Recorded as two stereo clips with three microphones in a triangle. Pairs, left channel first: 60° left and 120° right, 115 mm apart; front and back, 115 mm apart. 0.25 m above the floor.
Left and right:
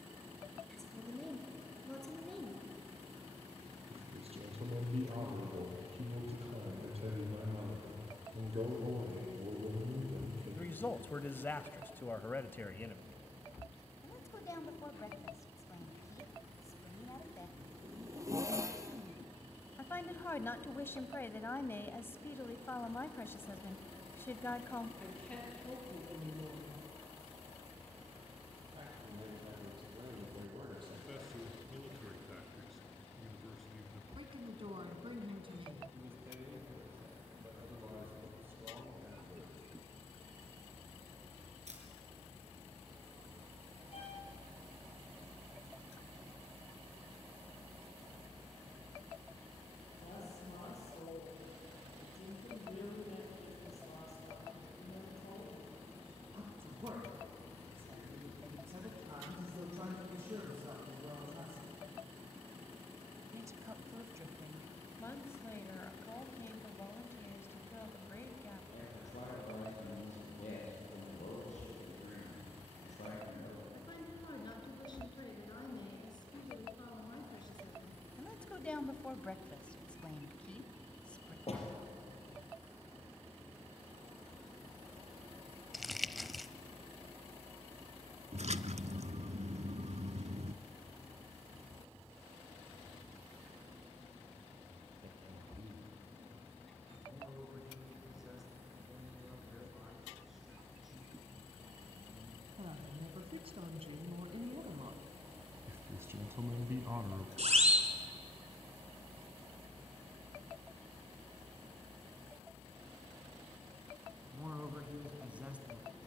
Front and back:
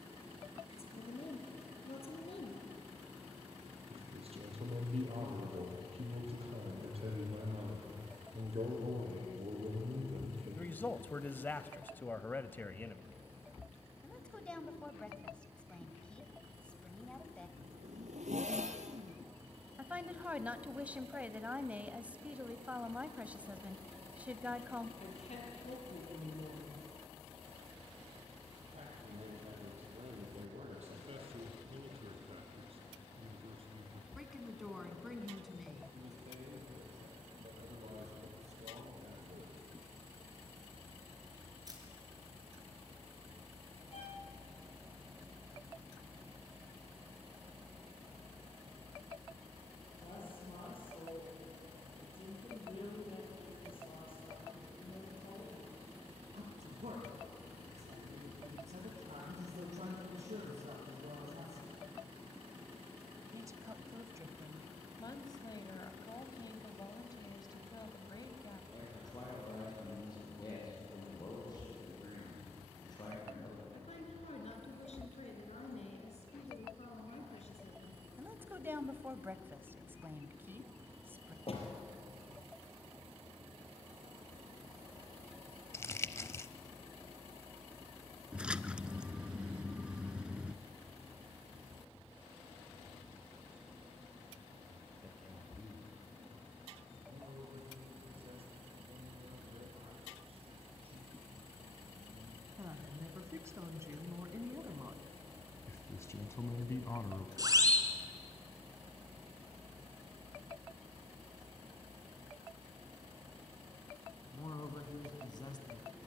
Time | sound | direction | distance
0.7 | a woman speaking | 25° right | 4 m
3.9 | a man speaking | 150° right | 7.5 m
10.6 | a man speaking | 35° left | 0.9 m
14.0 | a woman speaking | 75° left | 1.6 m
17.6 | a zipper | 175° left | 1.3 m
19.8 | a woman speaking | 115° left | 1.2 m
25.0 | a woman speaking | 20° right | 7 m
28.7 | a man speaking | 165° right | 6.5 m
30.9 | a man speaking | 150° left | 3.5 m
34.1 | a woman speaking | 90° right | 3 m
35.9 | a man speaking | 170° left | 8 m
41.7 | a camera shutter | 125° right | 5 m
43.9 | a violin | 30° left | 8 m
50.0 | a woman speaking | 40° left | 8.5 m
56.3 | a man speaking | 175° left | 8.5 m
63.3 | a woman speaking | 150° right | 1.2 m
65.0 | a woman speaking | 10° left | 1.8 m
68.7 | a man speaking | 55° left | 8 m
73.7 | a woman speaking | 10° left | 4.5 m
78.2 | a woman speaking | 130° left | 1.1 m
81.5 | a door slam | 35° left | 5 m
85.7 | crumpling | 30° right | 0.8 m
88.3 | a splash | 100° right | 0.7 m
95.0 | a man speaking | 85° right | 5 m
97.0 | a man speaking | 155° left | 4.5 m
102.6 | a woman speaking | 120° right | 2 m
105.7 | a man speaking | 55° right | 1.4 m
107.4 | a siren | 125° right | 2.5 m
114.3 | a man speaking | 45° right | 2 m